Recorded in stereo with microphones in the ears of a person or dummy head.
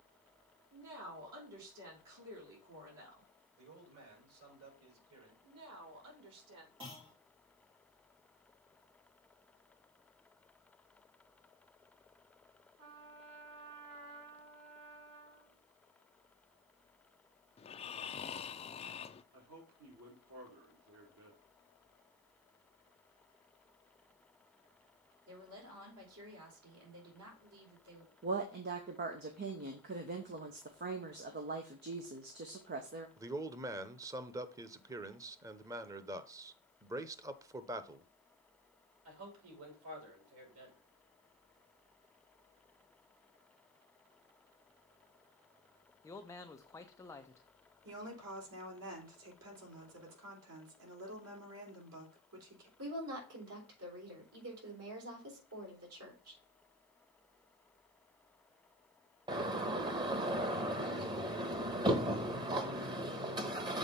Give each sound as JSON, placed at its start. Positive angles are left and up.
{"t": 0.7, "sound": "a woman speaking", "side_deg": -80, "distance_m": 4.0}
{"t": 3.5, "sound": "a man speaking", "side_deg": -85, "distance_m": 5.0}
{"t": 5.4, "sound": "a woman speaking", "side_deg": -80, "distance_m": 3.0}
{"t": 6.8, "sound": "a clunk", "side_deg": -15, "distance_m": 2.5}
{"t": 12.8, "sound": "a trumpet", "side_deg": -75, "distance_m": 3.5}
{"t": 17.6, "sound": "snoring", "side_deg": 35, "distance_m": 0.5}
{"t": 19.3, "sound": "a man speaking", "side_deg": -85, "distance_m": 2.0}
{"t": 25.3, "sound": "a woman speaking", "side_deg": -85, "distance_m": 4.0}
{"t": 28.2, "sound": "a woman speaking", "side_deg": -35, "distance_m": 0.6}
{"t": 33.2, "sound": "a man speaking", "side_deg": -20, "distance_m": 0.6}
{"t": 39.0, "sound": "a man speaking", "side_deg": -80, "distance_m": 5.0}
{"t": 46.0, "sound": "a man speaking", "side_deg": 20, "distance_m": 0.9}
{"t": 47.9, "sound": "a woman speaking", "side_deg": -85, "distance_m": 3.5}
{"t": 52.8, "sound": "a woman speaking", "side_deg": -85, "distance_m": 3.5}
{"t": 59.3, "sound": "a door slam", "side_deg": -25, "distance_m": 0.7}